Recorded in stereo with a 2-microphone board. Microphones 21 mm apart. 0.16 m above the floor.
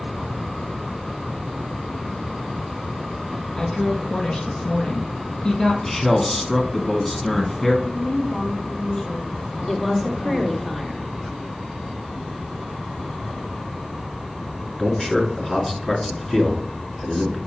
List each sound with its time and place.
3.6 s a woman speaking: 30° left (ahead or behind), 5.5 m
5.8 s a man speaking: 10° left (ahead or behind), 1.1 m
7.8 s a woman speaking: 30° left (ahead or behind), 4 m
9.7 s a woman speaking: 15° left (ahead or behind), 1.4 m
14.8 s a man speaking: 10° left (ahead or behind), 2 m